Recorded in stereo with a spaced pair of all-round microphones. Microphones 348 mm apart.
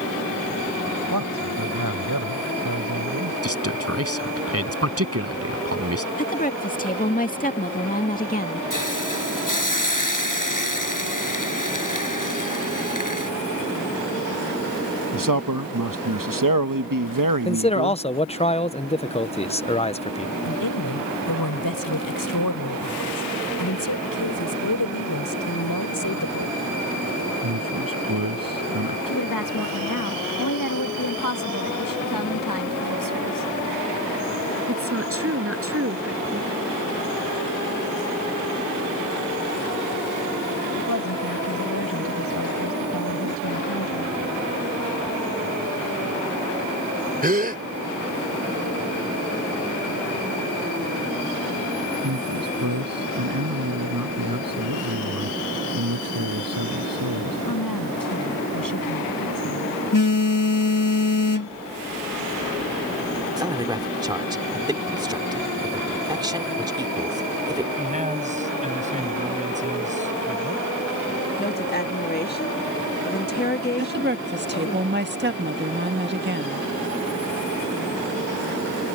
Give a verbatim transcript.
Distant racer depends particularly upon Miss... At the breakfast table, my stepmother and I met again. The supper must necessarily be very... Consider eager. Also what trials and difficulties arise for people. In Italy, they were invested with extraordinary odds, and in certain cases, early leaders can not save the people. In the first place... If that's working out, only then would it be impossible that we should come in time for the service. It's not true, not true. It wasn't their conversion to this office that followed history and contract. Sonographic charts have been constructed with a perfection which equals if it has anything brilliances notes of admiration, of interrogation. At the breakfast table, my stepmother and I met again.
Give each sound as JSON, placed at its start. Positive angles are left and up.
{"t": 1.1, "sound": "a man speaking", "side_deg": -75}
{"t": 3.4, "sound": "a man speaking", "side_deg": -45}
{"t": 6.2, "sound": "a woman speaking", "side_deg": 25}
{"t": 8.7, "sound": "a hiss", "side_deg": 65}
{"t": 15.1, "sound": "a man speaking", "side_deg": -75}
{"t": 17.4, "sound": "a man speaking", "side_deg": 20}
{"t": 20.4, "sound": "a woman speaking", "side_deg": 85}
{"t": 27.4, "sound": "a man speaking", "side_deg": -85}
{"t": 29.1, "sound": "a woman speaking", "side_deg": 75}
{"t": 34.7, "sound": "a woman speaking", "side_deg": -40}
{"t": 40.7, "sound": "a woman speaking", "side_deg": 85}
{"t": 47.2, "sound": "a gasp", "side_deg": -25}
{"t": 52.0, "sound": "a man speaking", "side_deg": -85}
{"t": 57.5, "sound": "a woman speaking", "side_deg": 85}
{"t": 59.9, "sound": "a phone buzzing", "side_deg": 70}
{"t": 63.4, "sound": "a man speaking", "side_deg": -10}
{"t": 67.8, "sound": "a man speaking", "side_deg": -20}
{"t": 71.4, "sound": "a woman speaking", "side_deg": 30}
{"t": 73.8, "sound": "a woman speaking", "side_deg": -30}